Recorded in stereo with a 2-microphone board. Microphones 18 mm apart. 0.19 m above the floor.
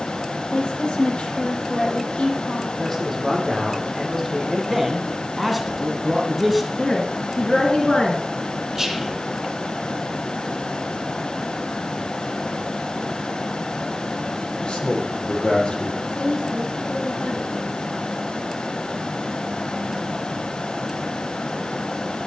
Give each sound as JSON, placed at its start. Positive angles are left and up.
{"t": 0.5, "sound": "a woman speaking", "side_deg": 80, "distance_m": 6.0}
{"t": 2.8, "sound": "a man speaking", "side_deg": 15, "distance_m": 6.5}
{"t": 4.7, "sound": "a man speaking", "side_deg": -5, "distance_m": 1.9}
{"t": 6.8, "sound": "a woman speaking", "side_deg": 45, "distance_m": 3.0}
{"t": 8.8, "sound": "whispering", "side_deg": -15, "distance_m": 4.5}
{"t": 14.6, "sound": "a man speaking", "side_deg": 75, "distance_m": 7.0}
{"t": 16.0, "sound": "a woman speaking", "side_deg": 60, "distance_m": 6.0}